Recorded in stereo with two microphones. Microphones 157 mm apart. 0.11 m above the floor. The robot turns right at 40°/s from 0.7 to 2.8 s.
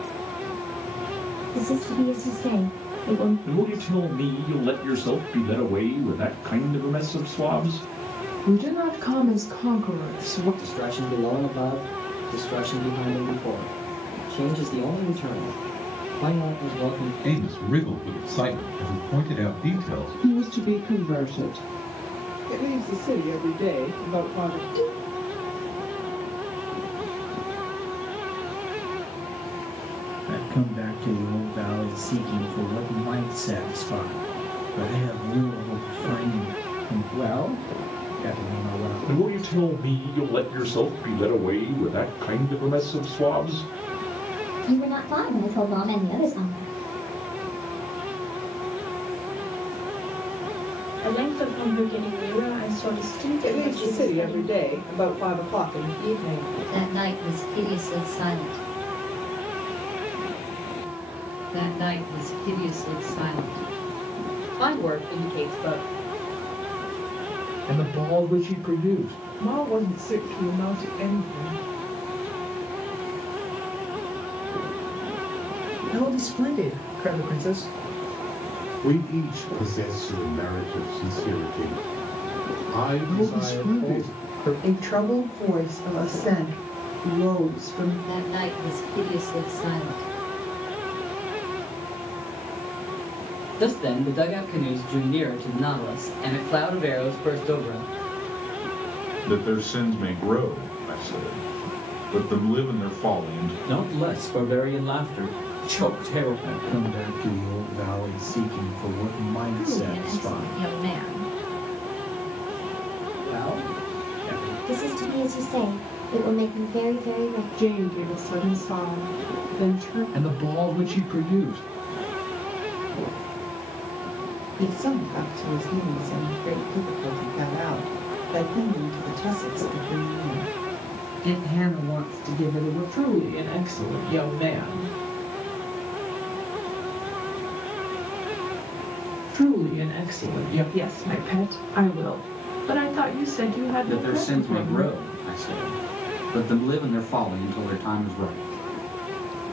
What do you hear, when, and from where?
1.5 s a woman speaking: 15° right (ahead or behind), 1.1 m; by 3.4 s 20° right (ahead or behind), 1.1 m
3.5 s a man speaking: 20° right (ahead or behind), 1.8 m
8.5 s a woman speaking: 20° right (ahead or behind), 1.3 m
10.6 s a man speaking: 30° left (ahead or behind), 1.3 m
17.2 s a man speaking: 10° left (ahead or behind), 1.4 m
20.2 s a woman speaking: 35° left (ahead or behind), 1.7 m
22.5 s a woman speaking: 30° right (ahead or behind), 1.3 m
24.8 s a cowbell: 30° right (ahead or behind), 1.7 m
30.3 s a man speaking: centre (ahead or behind), 1.2 m
37.1 s a man speaking: 10° right (ahead or behind), 1.7 m
39.1 s a man speaking: 30° left (ahead or behind), 1.4 m
44.7 s a woman speaking: 25° right (ahead or behind), 1.9 m
51.0 s a woman speaking: 30° left (ahead or behind), 1.3 m
53.4 s a woman speaking: 25° left (ahead or behind), 1.5 m
56.7 s a woman speaking: 30° right (ahead or behind), 1.9 m
61.5 s a woman speaking: 20° right (ahead or behind), 1.7 m
64.6 s a woman speaking: 25° left (ahead or behind), 1.5 m
67.7 s a man speaking: 20° right (ahead or behind), 1.2 m
69.4 s a woman speaking: 15° left (ahead or behind), 1.5 m
75.9 s a man speaking: 10° right (ahead or behind), 1.3 m
78.8 s a man speaking: 20° left (ahead or behind), 1.4 m
83.1 s a man speaking: 30° left (ahead or behind), 1.5 m
84.6 s a woman speaking: 20° left (ahead or behind), 1.4 m
88.1 s a woman speaking: 35° left (ahead or behind), 1.4 m
93.6 s a man speaking: 10° left (ahead or behind), 1.4 m
99.3 s a man speaking: 15° left (ahead or behind), 1.1 m
103.7 s a man speaking: 30° right (ahead or behind), 1.4 m
106.4 s a man speaking: 15° left (ahead or behind), 1.1 m
109.6 s a woman speaking: 5° left (ahead or behind), 1.1 m
113.2 s a man speaking: 20° left (ahead or behind), 1.5 m
114.7 s a woman speaking: 25° right (ahead or behind), 1.5 m
117.6 s a woman speaking: 30° left (ahead or behind), 2.0 m
120.1 s a man speaking: 5° right (ahead or behind), 1.1 m
124.6 s a woman speaking: 30° right (ahead or behind), 1.4 m
131.2 s a woman speaking: 15° left (ahead or behind), 1.4 m
132.9 s a woman speaking: 30° right (ahead or behind), 2.0 m
139.3 s a woman speaking: 25° right (ahead or behind), 1.7 m
140.7 s a woman speaking: 15° right (ahead or behind), 1.1 m
143.9 s a man speaking: 20° left (ahead or behind), 1.1 m